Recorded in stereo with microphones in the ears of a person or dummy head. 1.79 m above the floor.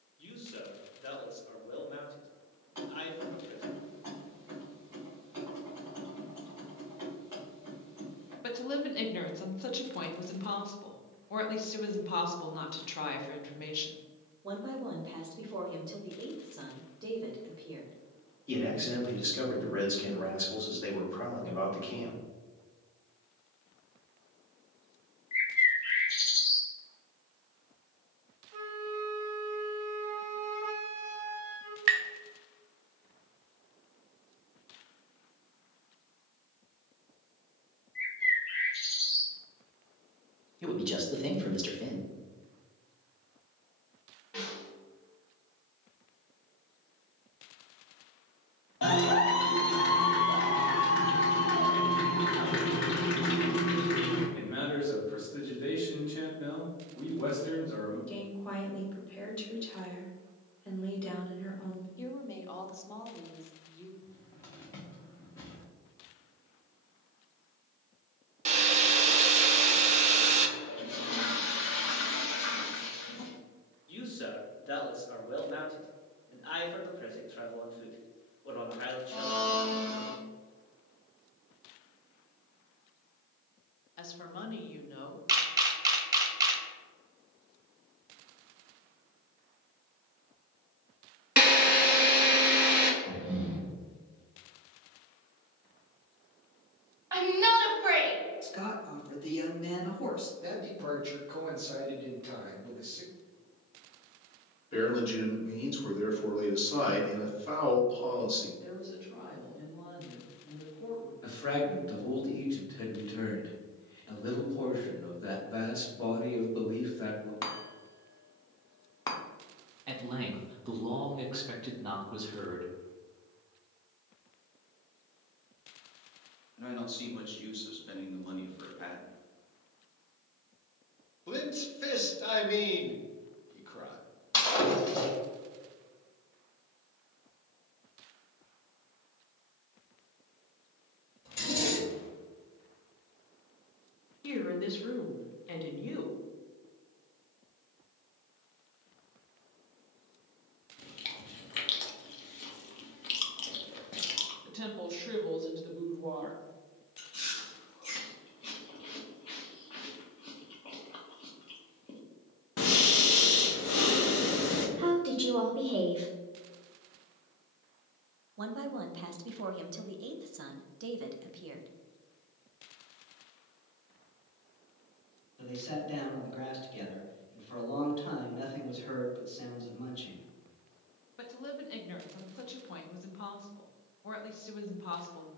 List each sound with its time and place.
0.2 s a man speaking: 35° left (ahead or behind), 1.1 m
2.8 s keys jangling: 20° right (ahead or behind), 1.6 m
8.4 s a woman speaking: 50° left (ahead or behind), 0.8 m
14.4 s a woman speaking: 20° right (ahead or behind), 0.8 m
18.5 s a man speaking: 20° left (ahead or behind), 1.8 m
25.3 s a bird: 50° left (ahead or behind), 0.9 m
28.5 s a flute: 40° right (ahead or behind), 0.7 m
31.9 s tapping: 55° right (ahead or behind), 0.5 m
38.0 s a bird: 5° left (ahead or behind), 1.6 m
40.6 s a man speaking: 5° right (ahead or behind), 1.2 m
44.3 s a snare drum: 10° left (ahead or behind), 1.8 m
48.8 s a clap: 70° left (ahead or behind), 1.4 m
54.3 s a man speaking: 20° left (ahead or behind), 0.9 m
58.1 s a woman speaking: 10° left (ahead or behind), 1.0 m
62.0 s a woman speaking: 15° left (ahead or behind), 0.7 m
64.0 s a cupboard door: 20° left (ahead or behind), 0.7 m
68.5 s a hair dryer: 40° right (ahead or behind), 0.5 m
70.6 s a toilet flushing: 75° left (ahead or behind), 0.7 m
73.9 s a man speaking: 80° left, 1.2 m
79.1 s a blender: 40° left (ahead or behind), 1.4 m
84.0 s a woman speaking: 50° left (ahead or behind), 0.7 m
85.3 s a camera shutter: 20° right (ahead or behind), 0.7 m
91.4 s a drill: 10° right (ahead or behind), 1.4 m
93.1 s breathing: 10° right (ahead or behind), 1.2 m
97.1 s a shout: 20° right (ahead or behind), 1.3 m
98.4 s a woman speaking: 50° left (ahead or behind), 1.7 m
100.4 s a man speaking: 20° right (ahead or behind), 1.3 m
104.7 s a man speaking: 40° left (ahead or behind), 2.0 m
108.6 s a woman speaking: 40° left (ahead or behind), 1.3 m
111.2 s a man speaking: 25° left (ahead or behind), 1.2 m
117.4 s a chime: 20° left (ahead or behind), 0.8 m
119.9 s a man speaking: 25° right (ahead or behind), 0.8 m
126.6 s a man speaking: 65° left (ahead or behind), 1.1 m
131.3 s a man speaking: 20° left (ahead or behind), 0.9 m
134.3 s breaking glass: 20° left (ahead or behind), 1.9 m
141.2 s a zipper: 55° left (ahead or behind), 1.9 m
144.2 s a woman speaking: 60° left (ahead or behind), 1.0 m
150.8 s chewing: 45° left (ahead or behind), 0.8 m
154.4 s a woman speaking: 50° right (ahead or behind), 0.7 m
157.0 s chewing: 35° left (ahead or behind), 0.8 m
162.6 s breathing: 85° left, 0.6 m
164.8 s a woman speaking: 30° right (ahead or behind), 0.6 m
168.4 s a woman speaking: 75° right (ahead or behind), 0.5 m
175.4 s a man speaking: 50° left (ahead or behind), 1.9 m
181.2 s a woman speaking: 70° left (ahead or behind), 0.7 m